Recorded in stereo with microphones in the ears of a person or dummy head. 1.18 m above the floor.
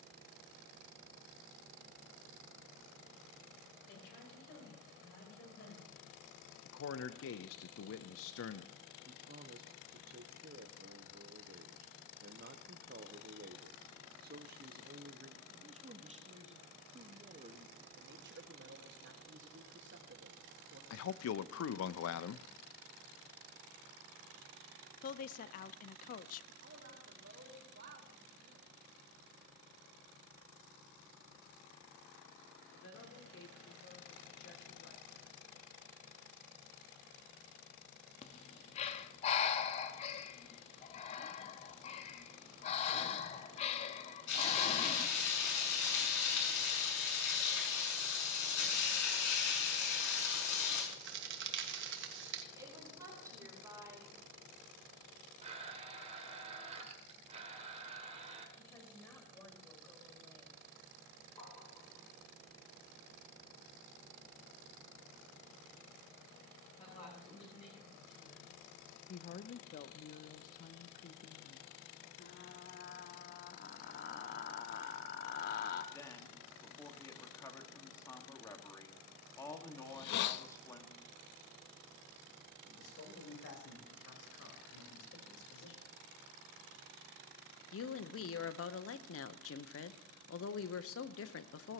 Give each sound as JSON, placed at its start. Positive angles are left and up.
{"t": 3.9, "sound": "a woman speaking", "side_deg": 60, "distance_m": 6.0}
{"t": 6.7, "sound": "a man speaking", "side_deg": 70, "distance_m": 0.7}
{"t": 9.1, "sound": "a man speaking", "side_deg": -45, "distance_m": 0.9}
{"t": 15.5, "sound": "a man speaking", "side_deg": -35, "distance_m": 1.4}
{"t": 18.0, "sound": "a man speaking", "side_deg": -60, "distance_m": 1.8}
{"t": 20.9, "sound": "a man speaking", "side_deg": 75, "distance_m": 0.6}
{"t": 25.0, "sound": "a woman speaking", "side_deg": 40, "distance_m": 0.6}
{"t": 26.6, "sound": "a woman speaking", "side_deg": -55, "distance_m": 4.5}
{"t": 32.7, "sound": "a woman speaking", "side_deg": 75, "distance_m": 3.0}
{"t": 38.2, "sound": "breathing", "side_deg": 35, "distance_m": 1.1}
{"t": 44.3, "sound": "frying", "side_deg": 80, "distance_m": 7.0}
{"t": 50.9, "sound": "a crack", "side_deg": -65, "distance_m": 1.7}
{"t": 52.5, "sound": "a woman speaking", "side_deg": -15, "distance_m": 5.0}
{"t": 55.4, "sound": "a blender", "side_deg": -35, "distance_m": 1.9}
{"t": 58.6, "sound": "a woman speaking", "side_deg": 10, "distance_m": 5.0}
{"t": 61.4, "sound": "tapping", "side_deg": 35, "distance_m": 9.0}
{"t": 66.8, "sound": "a woman speaking", "side_deg": 35, "distance_m": 9.0}
{"t": 69.1, "sound": "a woman speaking", "side_deg": 45, "distance_m": 0.5}
{"t": 72.2, "sound": "frying", "side_deg": 55, "distance_m": 1.0}
{"t": 75.9, "sound": "a woman speaking", "side_deg": 15, "distance_m": 1.9}
{"t": 79.9, "sound": "a hiss", "side_deg": 65, "distance_m": 0.8}
{"t": 82.7, "sound": "a man speaking", "side_deg": 70, "distance_m": 4.5}
{"t": 87.7, "sound": "a woman speaking", "side_deg": 60, "distance_m": 0.9}